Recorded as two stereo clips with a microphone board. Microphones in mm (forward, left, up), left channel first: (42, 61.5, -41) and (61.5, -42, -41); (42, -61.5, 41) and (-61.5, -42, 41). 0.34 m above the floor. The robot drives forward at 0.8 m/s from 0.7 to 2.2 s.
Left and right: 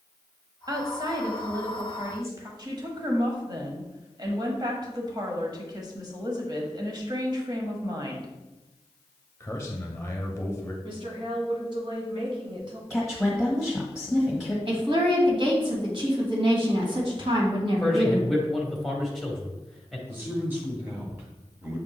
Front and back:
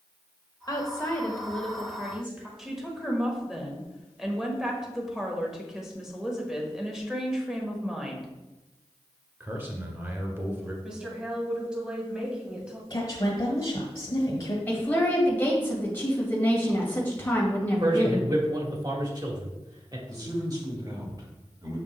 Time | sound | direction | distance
0.7 | a woman speaking | 50° right | 1.5 m
2.6 | a woman speaking | 105° right | 1.3 m
9.4 | a man speaking | 120° left | 1.5 m
10.8 | a woman speaking | 110° right | 2 m
12.9 | a woman speaking | 10° left | 1.4 m
14.7 | a woman speaking | 75° right | 2 m
17.8 | a man speaking | 170° right | 1.5 m
20.1 | a man speaking | 145° right | 2.5 m